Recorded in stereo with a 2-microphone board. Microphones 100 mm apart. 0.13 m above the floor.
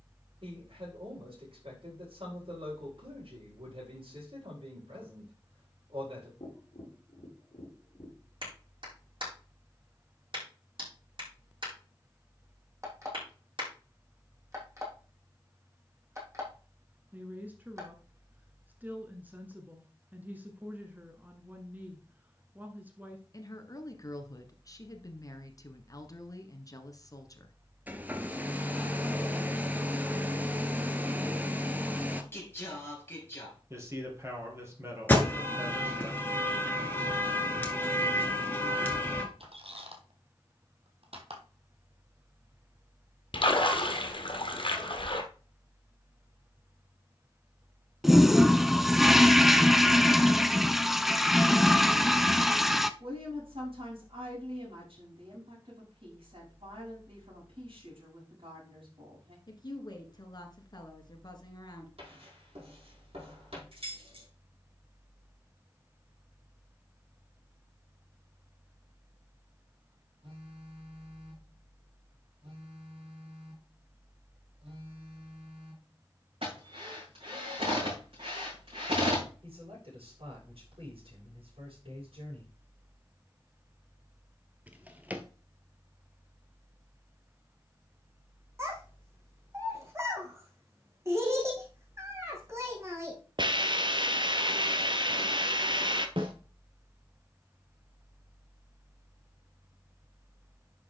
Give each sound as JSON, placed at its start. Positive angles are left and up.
{"t": 0.4, "sound": "a man speaking", "side_deg": -65, "distance_m": 6.5}
{"t": 6.4, "sound": "tapping", "side_deg": 55, "distance_m": 4.0}
{"t": 8.4, "sound": "a clap", "side_deg": -60, "distance_m": 6.0}
{"t": 12.8, "sound": "an alarm clock", "side_deg": -30, "distance_m": 3.5}
{"t": 17.1, "sound": "a woman speaking", "side_deg": -20, "distance_m": 1.3}
{"t": 23.3, "sound": "a woman speaking", "side_deg": 35, "distance_m": 1.3}
{"t": 27.9, "sound": "a hair dryer", "side_deg": -15, "distance_m": 0.9}
{"t": 32.3, "sound": "singing", "side_deg": 25, "distance_m": 3.0}
{"t": 33.7, "sound": "a man speaking", "side_deg": -30, "distance_m": 3.5}
{"t": 35.1, "sound": "an alarm", "side_deg": 20, "distance_m": 1.9}
{"t": 39.4, "sound": "a squeak", "side_deg": -75, "distance_m": 1.8}
{"t": 43.3, "sound": "a splash", "side_deg": 60, "distance_m": 1.7}
{"t": 48.0, "sound": "a toilet flushing", "side_deg": -5, "distance_m": 0.5}
{"t": 53.0, "sound": "a woman speaking", "side_deg": -70, "distance_m": 7.0}
{"t": 59.5, "sound": "a woman speaking", "side_deg": 45, "distance_m": 2.0}
{"t": 62.0, "sound": "writing", "side_deg": -75, "distance_m": 5.0}
{"t": 63.7, "sound": "keys jangling", "side_deg": -70, "distance_m": 5.0}
{"t": 70.2, "sound": "a phone buzzing", "side_deg": -70, "distance_m": 3.5}
{"t": 76.4, "sound": "a drill", "side_deg": -65, "distance_m": 6.0}
{"t": 79.4, "sound": "a man speaking", "side_deg": -70, "distance_m": 7.0}
{"t": 84.7, "sound": "a drawer", "side_deg": -15, "distance_m": 1.1}
{"t": 88.6, "sound": "a child speaking", "side_deg": -30, "distance_m": 3.5}
{"t": 93.4, "sound": "a hiss", "side_deg": -55, "distance_m": 0.9}
{"t": 96.2, "sound": "a snare drum", "side_deg": -60, "distance_m": 2.5}